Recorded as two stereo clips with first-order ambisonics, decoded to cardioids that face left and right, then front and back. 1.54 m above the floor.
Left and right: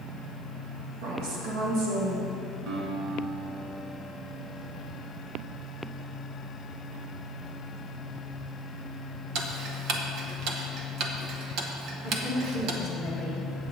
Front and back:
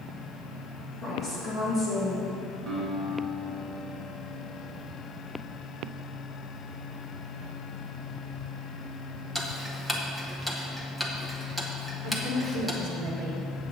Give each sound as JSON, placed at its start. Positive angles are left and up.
{"t": 1.0, "sound": "a woman speaking", "azimuth_deg": -80, "distance_m": 2.5}
{"t": 2.7, "sound": "a guitar", "azimuth_deg": -110, "distance_m": 2.5}
{"t": 9.3, "sound": "ticking", "azimuth_deg": -95, "distance_m": 0.9}
{"t": 12.0, "sound": "a woman speaking", "azimuth_deg": -150, "distance_m": 2.0}